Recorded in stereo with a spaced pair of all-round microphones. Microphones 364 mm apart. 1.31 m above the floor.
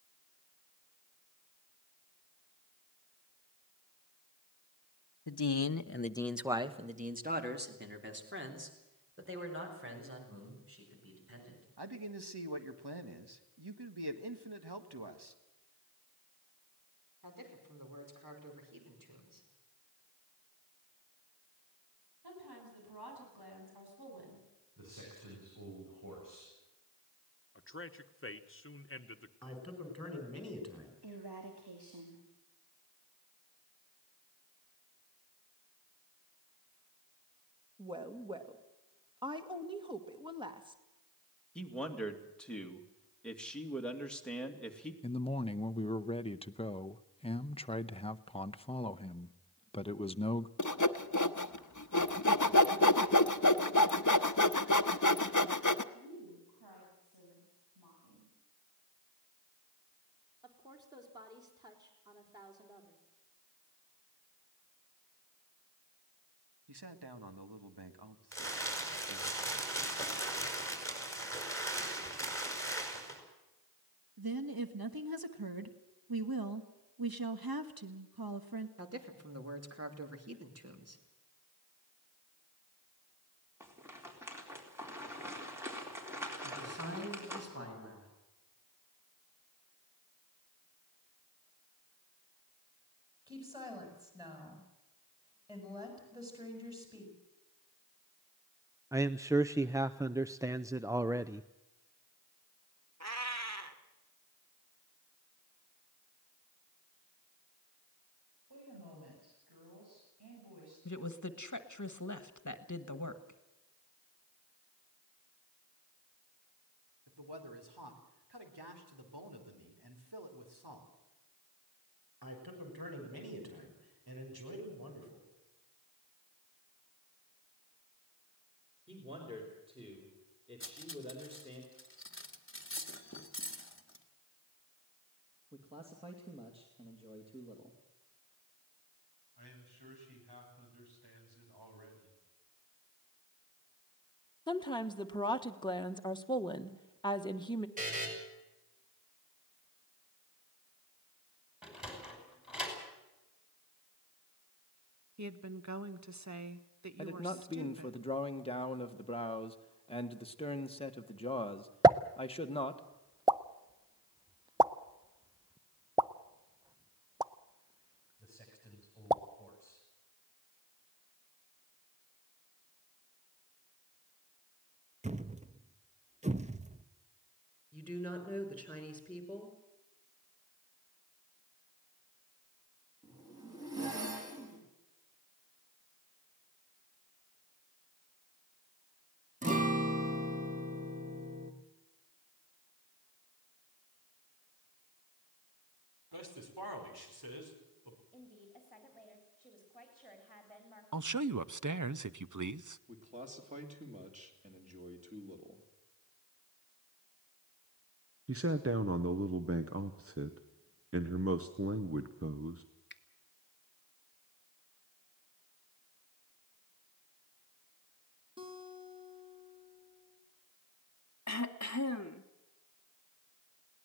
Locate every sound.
5.3 s a man speaking: 80° left, 1.0 m; by 11.6 s 35° right (ahead or behind), 8.5 m
11.8 s a man speaking: 85° right, 1.8 m
17.2 s a man speaking: 55° right (ahead or behind), 5.5 m
22.2 s a woman speaking: 75° right (ahead or behind), 9 m
24.8 s a man speaking: 55° right (ahead or behind), 7 m
27.6 s a man speaking: 35° left (ahead or behind), 1.2 m
29.4 s a man speaking: centre (ahead or behind), 5 m
31.0 s a woman speaking: 85° right, 3 m
37.8 s a woman speaking: 10° right (ahead or behind), 2 m
41.5 s a man speaking: centre (ahead or behind), 2.5 m
45.0 s a man speaking: 15° left (ahead or behind), 0.7 m
50.6 s sawing: 50° left (ahead or behind), 0.9 m
55.9 s a woman speaking: 80° right, 7.5 m
60.4 s a woman speaking: 10° right (ahead or behind), 4.5 m
66.7 s a man speaking: 80° right, 1.7 m
68.3 s crumpling: 5° left (ahead or behind), 5.5 m
74.2 s a woman speaking: 65° right (ahead or behind), 1.4 m
78.8 s a man speaking: 40° right (ahead or behind), 3 m
83.6 s a rattle: 5° right (ahead or behind), 4 m
86.4 s a man speaking: 40° right (ahead or behind), 7.5 m
93.3 s a woman speaking: 10° right (ahead or behind), 7.5 m
98.9 s a man speaking: 10° right (ahead or behind), 0.5 m
103.0 s a cat meowing: 40° right (ahead or behind), 1.7 m
108.5 s a woman speaking: 80° right, 7.5 m
110.8 s a woman speaking: 50° left (ahead or behind), 1.3 m
117.1 s a man speaking: 85° right, 4 m
122.2 s a man speaking: 70° right (ahead or behind), 6.5 m
128.9 s a man speaking: 15° right (ahead or behind), 5 m
130.6 s cutlery clinking: 30° left (ahead or behind), 1.7 m
135.5 s a man speaking: 15° right (ahead or behind), 2.5 m
139.4 s a man speaking: 85° right, 8 m
144.5 s a woman speaking: 10° left (ahead or behind), 1.3 m
147.8 s a buzzer: 20° right (ahead or behind), 6 m
151.6 s a sliding door: centre (ahead or behind), 5.5 m
155.2 s a woman speaking: 45° right (ahead or behind), 1.3 m
157.0 s a man speaking: 15° left (ahead or behind), 1.5 m
161.8 s a pop: 10° right (ahead or behind), 0.5 m
168.2 s a man speaking: 5° left (ahead or behind), 8 m
175.0 s a thud: 20° right (ahead or behind), 0.6 m
177.7 s a woman speaking: 5° left (ahead or behind), 5 m
183.0 s a zipper: 10° right (ahead or behind), 9.5 m
189.4 s a guitar: 20° right (ahead or behind), 1.7 m
196.1 s a man speaking: 80° right, 5.5 m
198.1 s a woman speaking: centre (ahead or behind), 4 m
200.9 s a man speaking: 50° right (ahead or behind), 0.6 m
202.9 s a man speaking: 20° right (ahead or behind), 3.5 m
208.3 s a man speaking: 35° right (ahead or behind), 0.8 m
212.9 s a finger snap: 30° left (ahead or behind), 1.0 m
218.4 s a guitar: 10° right (ahead or behind), 2.5 m
221.3 s throat clearing: 45° left (ahead or behind), 1.0 m